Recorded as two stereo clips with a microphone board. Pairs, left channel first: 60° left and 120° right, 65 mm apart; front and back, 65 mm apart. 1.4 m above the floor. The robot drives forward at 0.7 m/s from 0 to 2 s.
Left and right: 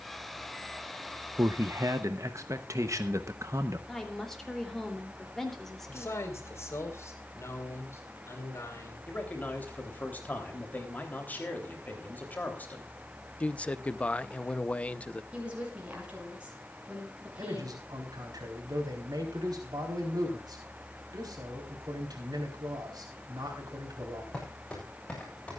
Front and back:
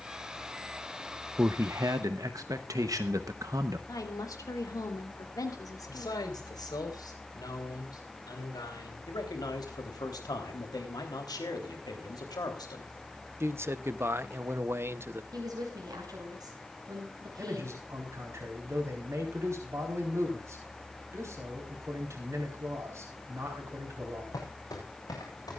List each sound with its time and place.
1.4 s a man speaking: 130° right, 0.5 m; by 3.8 s 155° right, 0.8 m
3.9 s a woman speaking: 25° right, 3 m
5.9 s a man speaking: 10° left, 4 m
9.1 s a man speaking: 5° right, 3 m
13.4 s a man speaking: 130° left, 0.7 m
15.3 s a woman speaking: 165° left, 6.5 m
17.4 s a man speaking: 135° right, 4 m
24.3 s footsteps: 20° right, 7 m; by 25.6 s 15° right, 7.5 m